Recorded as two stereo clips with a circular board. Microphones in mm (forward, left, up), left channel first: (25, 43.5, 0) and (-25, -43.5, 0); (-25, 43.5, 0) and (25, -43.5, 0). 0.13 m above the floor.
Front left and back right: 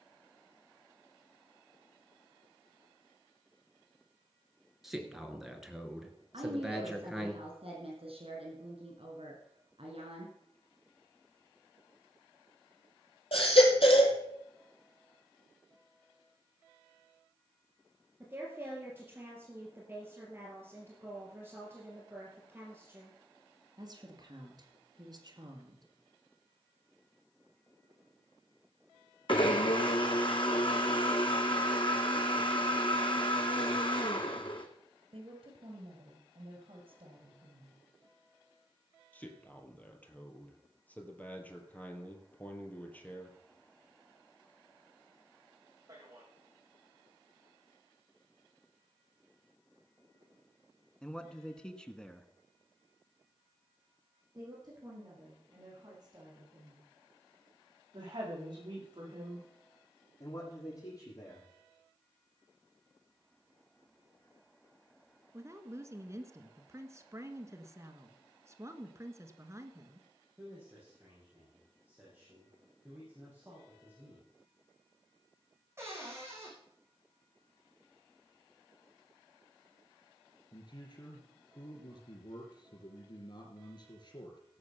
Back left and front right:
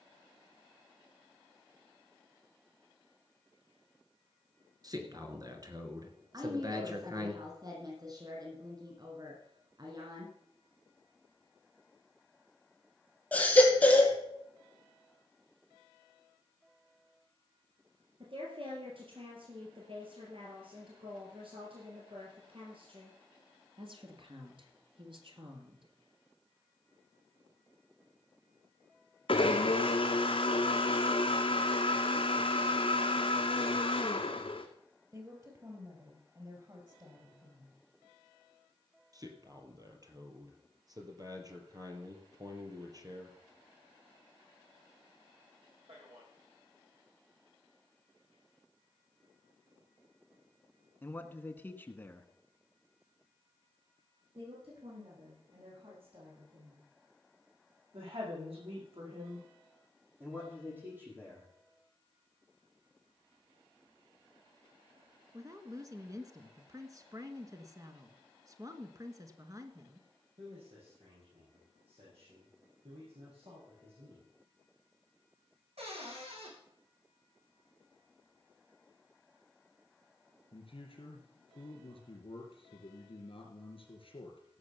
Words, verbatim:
Sit down there, Toad, I said the knew there was badger something kind. else Ted meant to share in blinking over a yawn. But their failure to transmute the baser metals into gold resulted in the birth of chemistry. As for the Count, he was charmed. They looked at one another, and their hearts died within them. Sit down there, Toad, said the badger kindly, pointing to a chair. Second one. And what do they teach you there? They looked at one another, and their hearts died within them. The heavens weep for him. And what do they teach you there? Without losing an instant, the prince sprang into the saddle, swung the princess behind him. Who is this strange man, said she, who eats enough salt with his meat? In future, food must be worked so that we do not run so short.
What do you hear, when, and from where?
4.8 s a man speaking: 35° right, 2.5 m
6.3 s a woman speaking: 105° right, 4.5 m
13.3 s a baby crying: 45° left, 2.5 m
18.2 s a woman speaking: 55° right, 3.5 m
23.8 s a woman speaking: 80° right, 3 m
29.3 s a blender: 90° left, 1.7 m
35.1 s a woman speaking: 105° right, 3.5 m
39.1 s a man speaking: 15° right, 2.5 m
45.9 s a man speaking: 65° right, 6.5 m
51.0 s a man speaking: 125° left, 1.0 m
54.4 s a woman speaking: 75° right, 7 m
57.9 s a woman speaking: 80° right, 7 m
60.2 s a man speaking: 10° left, 6 m
65.3 s a woman speaking: 80° right, 1.4 m
70.4 s a man speaking: 50° right, 6.5 m
75.8 s a cupboard door: 55° right, 4.5 m
80.5 s a man speaking: 95° left, 4.5 m